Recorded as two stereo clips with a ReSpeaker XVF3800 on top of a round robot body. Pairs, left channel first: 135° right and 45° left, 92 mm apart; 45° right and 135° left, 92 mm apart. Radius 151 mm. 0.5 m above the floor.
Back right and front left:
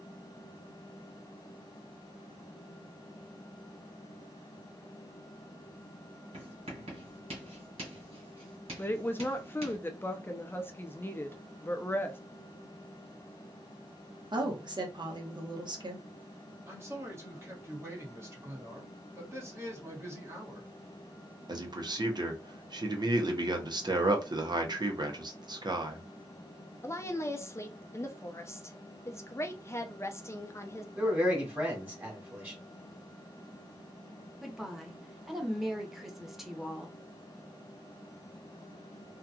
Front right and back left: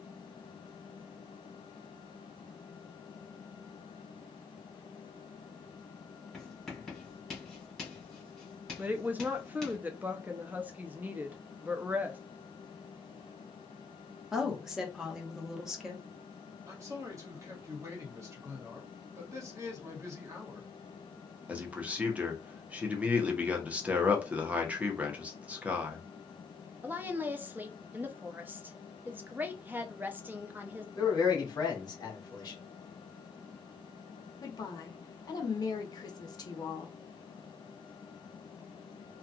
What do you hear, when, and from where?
6.3 s writing: 40° left, 1.7 m
8.8 s a woman speaking: 175° right, 0.7 m
14.3 s a woman speaking: 50° left, 1.1 m
16.7 s a man speaking: 95° left, 1.5 m
21.5 s a man speaking: 65° left, 0.9 m
26.8 s a woman speaking: 170° right, 0.7 m
30.9 s a man speaking: 25° right, 1.8 m
34.4 s a woman speaking: 40° right, 1.0 m